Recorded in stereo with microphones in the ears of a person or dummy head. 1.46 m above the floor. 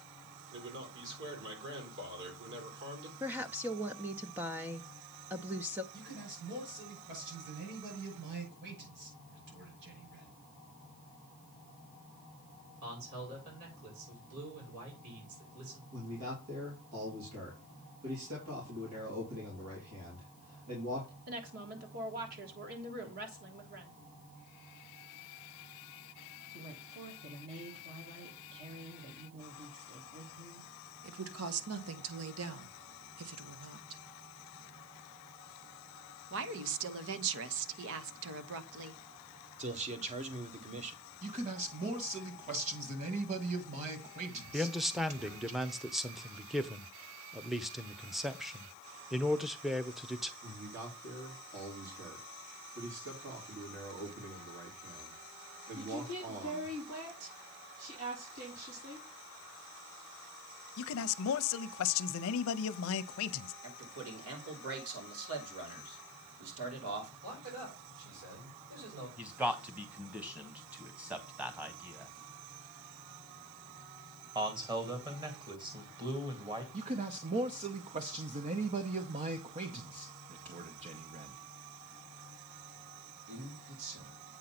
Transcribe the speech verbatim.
It would not be square to my grandfather, who never harmed him. Perhaps you'll want me to buy a blue silk. You can ask more silly questions than anybody of my acquaintance, retorted Jenny Wren. Hans held up a necklace of blue and white beads that glistened. When we got there, all was dark, but he stepped off into a narrow opening on the right hand and walked. The next moment, the four watchers were in the room wrestling with Wren. He went forth in a May twilight, carrying the evil beast with him. It would cost nothing to lay down, if it were not. Why are you still a venturist? He asked her abruptly. Till she had charged me with the commission. You can ask more silly questions than anybody of my acquaintance. The understanding demands that something be given, at least in the conception, in order to be able to determine. When we got there, all was dark, but he stepped off into a narrow opening on the right hand and Did walked on. Did you get on. very wet? She asked anxiously. You can ask more silly questions than anybody of my acquaintance. After putting ample brakes on the sledge runners, we started off. Lock it up, she said. This is no. He's got to be conditioned to accept that idea. Hans held up a necklace of blue and white. You can ask more silly questions than anybody of my acquaintance, retorted Jenny Wren. You did so.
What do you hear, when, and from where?
0.5 s a man speaking: 65° right (ahead or behind), 3.5 m
3.2 s a woman speaking: 10° right (ahead or behind), 0.6 m
5.9 s a man speaking: 60° right (ahead or behind), 6.5 m
12.8 s a man speaking: 90° right, 5 m
15.9 s a man speaking: 85° right, 3.5 m
21.3 s a woman speaking: 50° right (ahead or behind), 1.4 m
26.5 s a woman speaking: 55° right (ahead or behind), 1.7 m
31.0 s a woman speaking: 80° right, 1.4 m
36.3 s a woman speaking: 70° right (ahead or behind), 1.0 m
39.6 s a man speaking: 35° right (ahead or behind), 1.0 m
41.2 s a man speaking: 35° right (ahead or behind), 1.8 m
44.5 s a man speaking: 5° right (ahead or behind), 0.7 m
50.4 s a man speaking: 60° right (ahead or behind), 2.5 m
55.8 s a woman speaking: 85° right, 3.5 m
60.8 s a man speaking: 70° left (ahead or behind), 0.6 m
63.6 s a man speaking: 85° right, 3 m
67.2 s a man speaking: 85° right, 4.5 m
69.2 s a man speaking: 5° right (ahead or behind), 1.3 m
74.3 s a man speaking: 25° right (ahead or behind), 1.8 m
76.7 s a man speaking: 35° right (ahead or behind), 0.7 m
83.3 s a man speaking: 85° right, 2.5 m